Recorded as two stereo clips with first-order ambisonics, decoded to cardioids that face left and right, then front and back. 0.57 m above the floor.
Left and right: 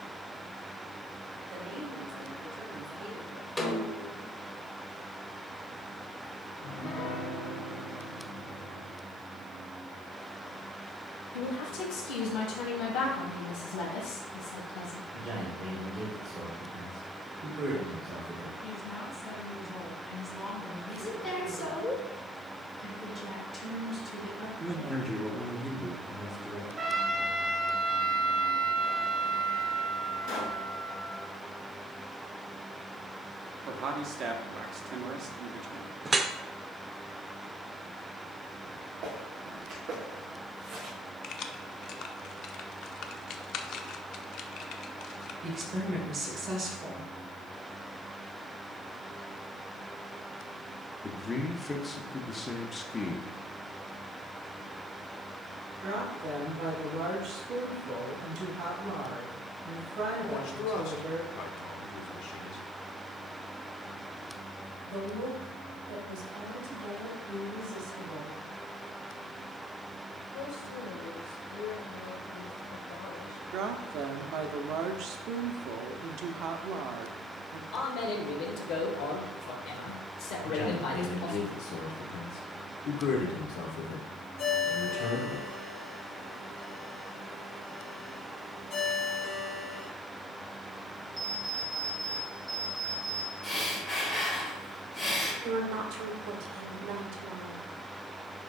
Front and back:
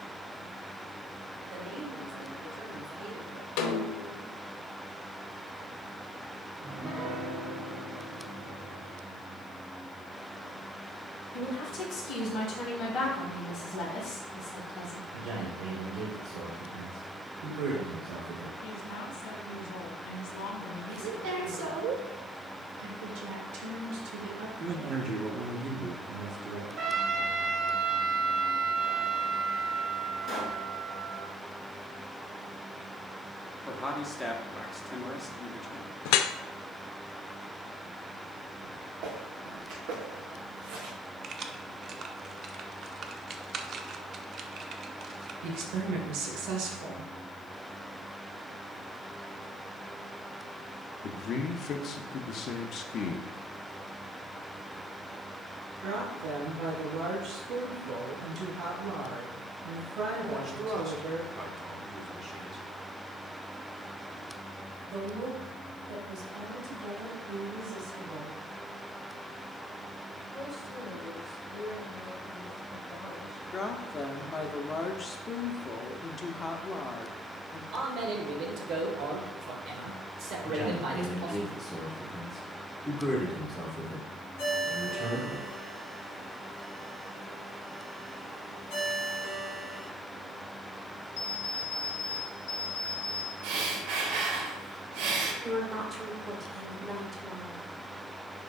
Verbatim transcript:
You will have to excuse my turning my back on you, Missus Levis, he said pleasantly. Janet being the gift sort of things. He grew himself again. He is now seven years old and is longer. Isn't that so? Uncle Jack turns to the other. You and Andrew will go and you after all. Her haughty step waxed timorous in return. The experiment was successful. The green fits into the same scheme. Drop them by the large spoonful into hot lard and fry them over. The look that was altogether irresistible. Drop them by the large spoonful into hot lard. Are men and women to go on forever, separated by this possible? He girded himself with it, and returned. You are not to report to him, not tomorrow.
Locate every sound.
1.4 s a woman speaking: 135° right, 2.5 m
3.6 s a snare drum: 5° left, 1.1 m
6.6 s a piano: 125° left, 1.6 m
11.3 s a woman speaking: 60° left, 3.5 m
15.1 s a man speaking: 160° right, 2 m
18.6 s a woman speaking: 5° left, 1.6 m
20.9 s a woman speaking: 170° left, 2.5 m
24.6 s a man speaking: 175° right, 1.2 m
26.8 s a trumpet: 160° right, 1.1 m
30.3 s a pop: 70° left, 4 m
33.7 s a man speaking: 85° right, 1.0 m
36.0 s dripping: 10° right, 0.5 m
38.6 s footsteps: 140° right, 4 m; by 41.0 s 160° right, 2.5 m
41.2 s keys jangling: 130° left, 0.7 m
45.4 s a woman speaking: 160° right, 2.5 m
51.0 s a man speaking: 20° left, 0.7 m
55.8 s a woman speaking: 145° right, 3.5 m
60.2 s a man speaking: 115° left, 1.4 m
64.8 s a woman speaking: 125° right, 2.5 m
70.3 s a woman speaking: 95° left, 2 m
73.5 s a woman speaking: 70° right, 0.8 m
77.7 s a man speaking: 130° left, 1.8 m
80.4 s a man speaking: 100° left, 1.9 m
84.4 s a ringtone: 45° left, 2.5 m
91.2 s an alarm clock: 5° right, 1.2 m
93.4 s breathing: 175° left, 2 m
95.4 s a woman speaking: 105° right, 1.6 m